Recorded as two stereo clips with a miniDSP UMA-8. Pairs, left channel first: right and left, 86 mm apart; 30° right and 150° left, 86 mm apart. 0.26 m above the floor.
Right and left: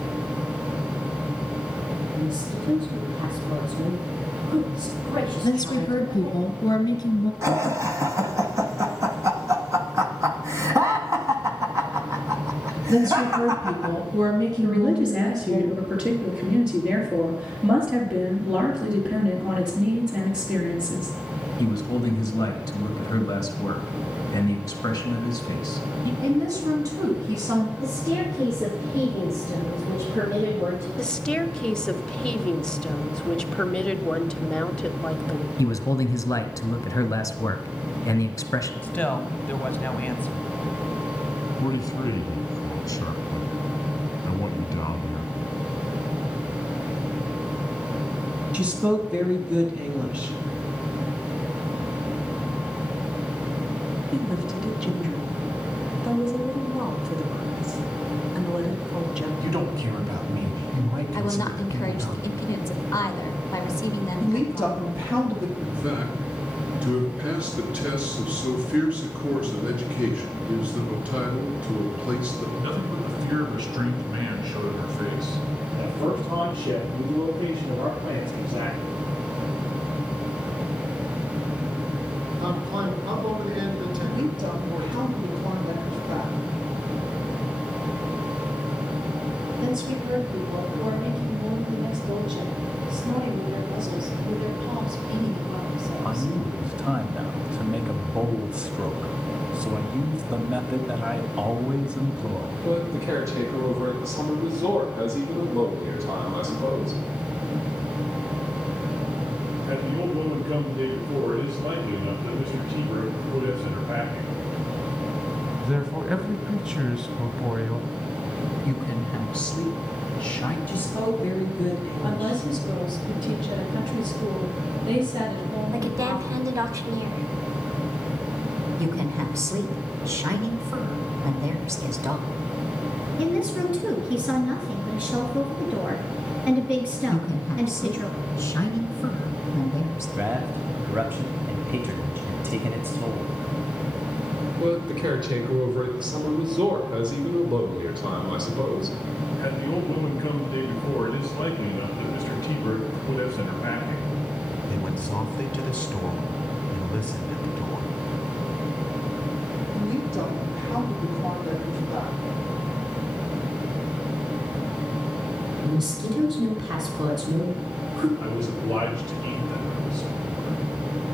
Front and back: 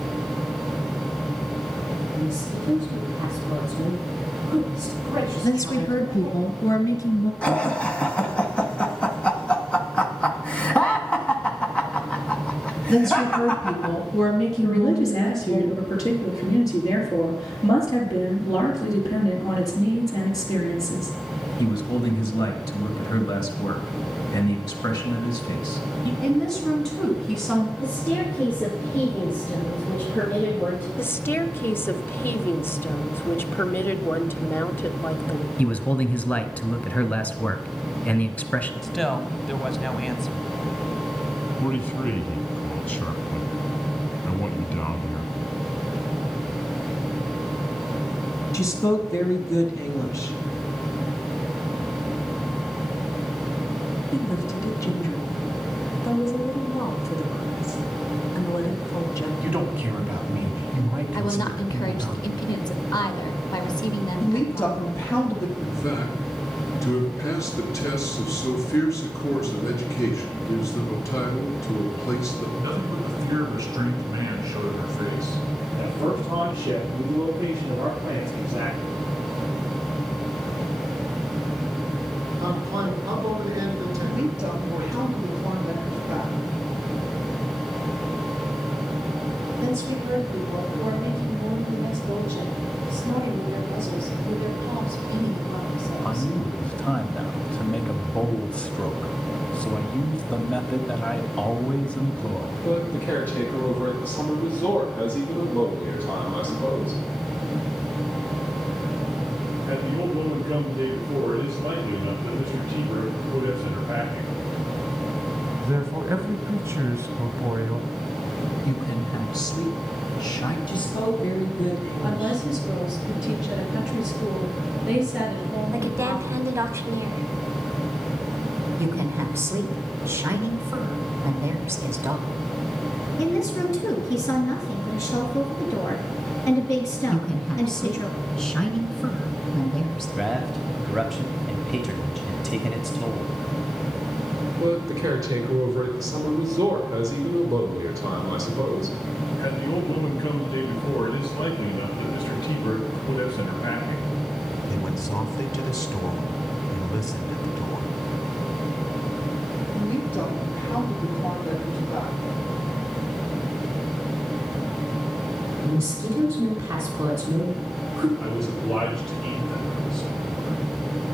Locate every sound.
2.1 s a woman speaking: 90° left, 8.5 m
5.4 s a woman speaking: 65° right, 2.5 m
7.4 s laughter: 45° left, 2.0 m
12.9 s a woman speaking: 55° left, 3.5 m
14.6 s a woman speaking: 15° left, 5 m
21.6 s a man speaking: 45° right, 2.5 m
26.2 s a woman speaking: 55° left, 3 m
27.8 s a woman speaking: 35° left, 6.5 m
31.0 s a woman speaking: 25° right, 1.0 m
35.6 s a man speaking: 90° right, 1.2 m
38.8 s a woman speaking: 110° right, 1.2 m
41.6 s a man speaking: 80° right, 1.3 m
48.5 s a woman speaking: 20° left, 2.5 m
54.1 s a woman speaking: 10° left, 2.5 m
59.4 s a man speaking: 85° left, 2.5 m
61.1 s a woman speaking: 45° right, 1.6 m
64.2 s a woman speaking: 30° left, 5.5 m
65.6 s a man speaking: 20° left, 4 m
72.6 s a man speaking: 110° left, 3 m
75.8 s a man speaking: 85° left, 8 m
82.4 s a man speaking: 105° left, 4 m
84.0 s a woman speaking: 75° left, 5 m
89.6 s a woman speaking: 95° left, 6 m
96.0 s a man speaking: 30° left, 1.1 m
102.6 s a man speaking: 35° left, 7.5 m
109.6 s a man speaking: 90° left, 7 m
115.6 s a man speaking: 165° left, 1.1 m
118.6 s a woman speaking: 20° right, 2 m
120.7 s a woman speaking: 25° right, 3.5 m
122.0 s a woman speaking: 70° left, 5.5 m
125.7 s a woman speaking: 110° left, 1.4 m
128.8 s a woman speaking: 115° left, 1.7 m
133.2 s a woman speaking: 15° left, 5 m
137.1 s a woman speaking: 90° right, 1.5 m
140.2 s a man speaking: 60° left, 1.3 m
144.6 s a man speaking: 105° left, 4 m
149.4 s a man speaking: 40° right, 2.5 m
154.7 s a man speaking: 30° right, 2 m
159.7 s a woman speaking: 35° left, 6.5 m
165.7 s a woman speaking: 95° left, 3.5 m
168.2 s a man speaking: 60° left, 8.5 m